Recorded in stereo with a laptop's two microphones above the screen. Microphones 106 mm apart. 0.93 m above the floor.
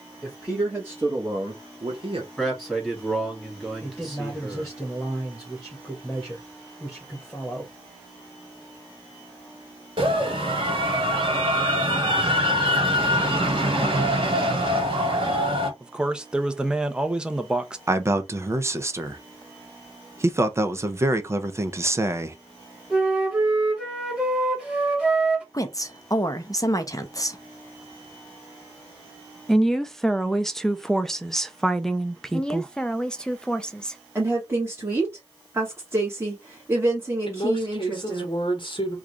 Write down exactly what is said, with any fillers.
If Peter had stood alone, would he have... Perhaps I did wrong in going to see her. He did not exist in lines which he could measure, which he could follow. Of course, there was the man always on the box. I bowed to her sister. He thought that was a very clever thing to say. Quints, or semi-tenths. In youth, there are always two forces fighting in people. In youth, there are always two forces. And have things to eat? Asks Stacy, evincing a in keen interest in words suitable.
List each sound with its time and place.
0.2 s a man speaking: 5° right (ahead or behind), 1.4 m; by 2.3 s 60° right (ahead or behind), 1.2 m
2.4 s a man speaking: centre (ahead or behind), 2 m
3.8 s a man speaking: 5° left (ahead or behind), 1.4 m
10.0 s a scream: 50° right (ahead or behind), 1.8 m
15.8 s a man speaking: 10° right (ahead or behind), 0.6 m
17.9 s a man speaking: 25° right (ahead or behind), 0.5 m
22.9 s a flute: 10° right (ahead or behind), 2 m
25.5 s a woman speaking: 30° left (ahead or behind), 0.6 m
29.5 s a woman speaking: 5° left (ahead or behind), 0.6 m
32.3 s a woman speaking: 5° left (ahead or behind), 0.5 m
34.1 s a woman speaking: 20° right (ahead or behind), 1.8 m
37.3 s a woman speaking: 50° left (ahead or behind), 1.2 m